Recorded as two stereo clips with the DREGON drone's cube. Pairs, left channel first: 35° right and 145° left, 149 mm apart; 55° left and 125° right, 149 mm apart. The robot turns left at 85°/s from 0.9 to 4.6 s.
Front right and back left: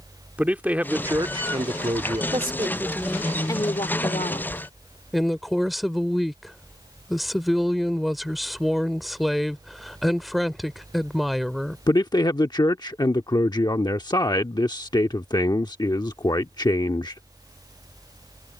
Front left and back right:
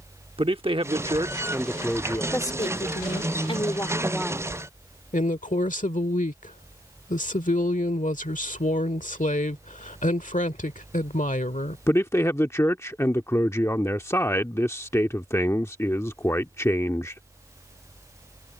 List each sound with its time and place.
0.4 s a man speaking: 140° right; by 2.2 s 105° left
2.3 s a woman speaking: 120° left; by 4.5 s 65° right
5.1 s a woman speaking: 55° left
11.9 s a man speaking: straight ahead